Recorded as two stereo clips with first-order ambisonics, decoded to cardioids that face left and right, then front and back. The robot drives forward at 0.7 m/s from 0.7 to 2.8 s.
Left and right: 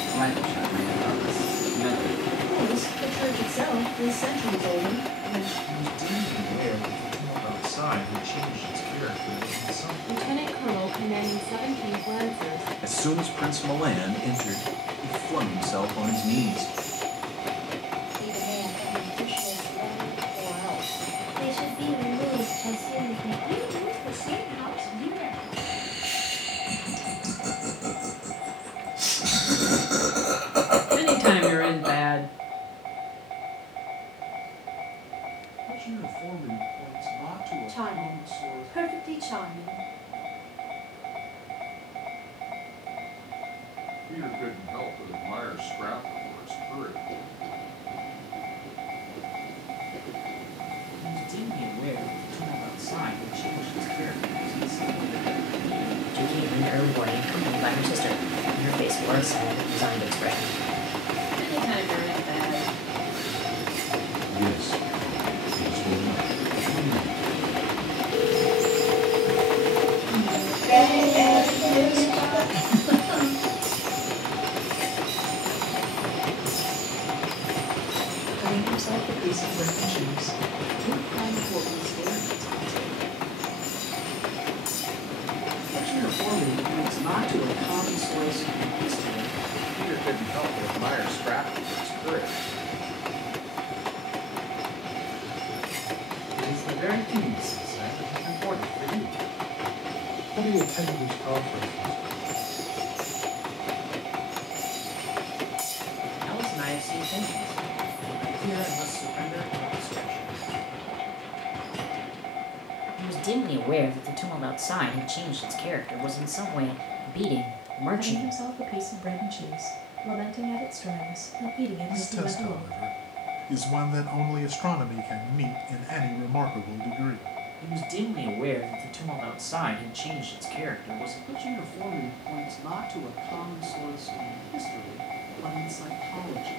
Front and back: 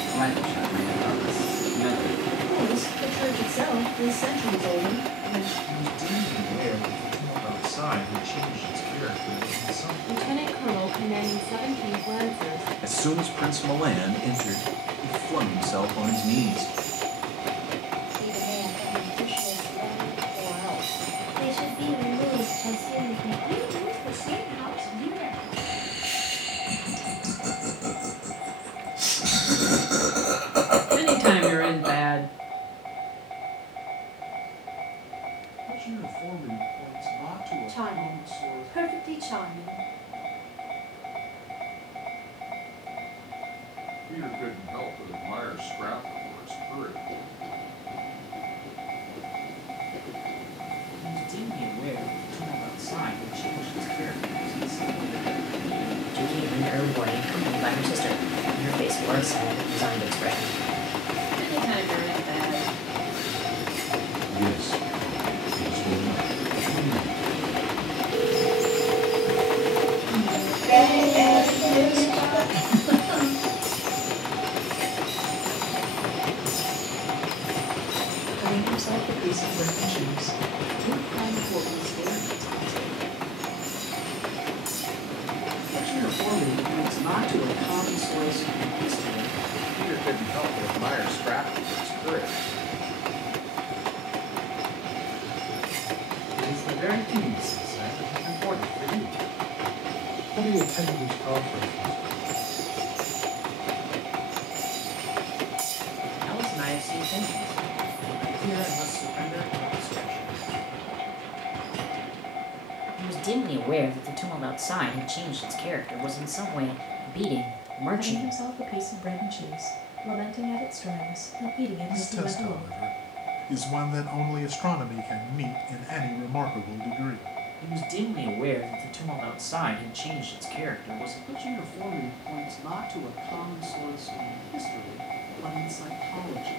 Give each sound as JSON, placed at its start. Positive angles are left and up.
{"t": 0.1, "sound": "a man speaking", "azimuth_deg": 30, "distance_m": 2.0}
{"t": 2.3, "sound": "a woman speaking", "azimuth_deg": -170, "distance_m": 2.0}
{"t": 5.7, "sound": "a man speaking", "azimuth_deg": 95, "distance_m": 1.7}
{"t": 10.1, "sound": "a woman speaking", "azimuth_deg": -145, "distance_m": 0.7}
{"t": 12.8, "sound": "a man speaking", "azimuth_deg": 160, "distance_m": 0.7}
{"t": 18.2, "sound": "a woman speaking", "azimuth_deg": 160, "distance_m": 2.0}
{"t": 21.4, "sound": "a woman speaking", "azimuth_deg": -165, "distance_m": 1.3}
{"t": 23.4, "sound": "a woman speaking", "azimuth_deg": 125, "distance_m": 1.3}
{"t": 25.6, "sound": "laughter", "azimuth_deg": -160, "distance_m": 2.0}
{"t": 30.9, "sound": "a woman speaking", "azimuth_deg": 135, "distance_m": 1.1}
{"t": 35.7, "sound": "a man speaking", "azimuth_deg": -110, "distance_m": 1.1}
{"t": 37.7, "sound": "a woman speaking", "azimuth_deg": 175, "distance_m": 1.8}
{"t": 44.1, "sound": "a man speaking", "azimuth_deg": 175, "distance_m": 2.0}
{"t": 51.0, "sound": "a man speaking", "azimuth_deg": 85, "distance_m": 1.2}
{"t": 56.1, "sound": "a man speaking", "azimuth_deg": 95, "distance_m": 0.9}
{"t": 61.4, "sound": "a woman speaking", "azimuth_deg": 175, "distance_m": 2.5}
{"t": 64.3, "sound": "a man speaking", "azimuth_deg": 175, "distance_m": 2.5}
{"t": 68.1, "sound": "a phone ringing", "azimuth_deg": 120, "distance_m": 0.9}
{"t": 70.1, "sound": "singing", "azimuth_deg": 160, "distance_m": 1.2}
{"t": 72.5, "sound": "a giggle", "azimuth_deg": 160, "distance_m": 2.5}
{"t": 78.4, "sound": "a woman speaking", "azimuth_deg": 155, "distance_m": 1.3}
{"t": 80.8, "sound": "a woman speaking", "azimuth_deg": -155, "distance_m": 2.5}
{"t": 85.8, "sound": "a man speaking", "azimuth_deg": 180, "distance_m": 1.7}
{"t": 89.8, "sound": "a man speaking", "azimuth_deg": -80, "distance_m": 0.8}
{"t": 96.3, "sound": "a man speaking", "azimuth_deg": -170, "distance_m": 2.5}
{"t": 100.4, "sound": "a man speaking", "azimuth_deg": 125, "distance_m": 1.4}
{"t": 106.2, "sound": "a man speaking", "azimuth_deg": 115, "distance_m": 1.3}
{"t": 113.0, "sound": "a man speaking", "azimuth_deg": 85, "distance_m": 0.9}
{"t": 117.9, "sound": "a woman speaking", "azimuth_deg": -60, "distance_m": 1.1}
{"t": 121.9, "sound": "a man speaking", "azimuth_deg": 55, "distance_m": 0.6}
{"t": 127.6, "sound": "a man speaking", "azimuth_deg": -165, "distance_m": 1.0}
{"t": 131.3, "sound": "a man speaking", "azimuth_deg": -135, "distance_m": 1.3}